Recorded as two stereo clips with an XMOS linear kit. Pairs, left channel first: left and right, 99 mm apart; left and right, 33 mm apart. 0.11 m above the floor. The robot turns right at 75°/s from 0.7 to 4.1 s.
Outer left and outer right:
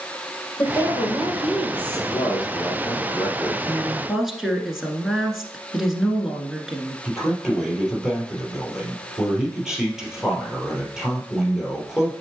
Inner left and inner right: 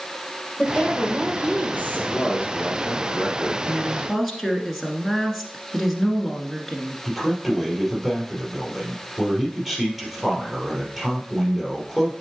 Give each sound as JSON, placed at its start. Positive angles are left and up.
{"t": 0.6, "sound": "a woman speaking", "azimuth_deg": 40, "distance_m": 3.0}
{"t": 1.9, "sound": "a man speaking", "azimuth_deg": 70, "distance_m": 2.5}
{"t": 3.6, "sound": "a woman speaking", "side_deg": 10, "distance_m": 1.3}
{"t": 7.0, "sound": "a man speaking", "side_deg": -5, "distance_m": 2.5}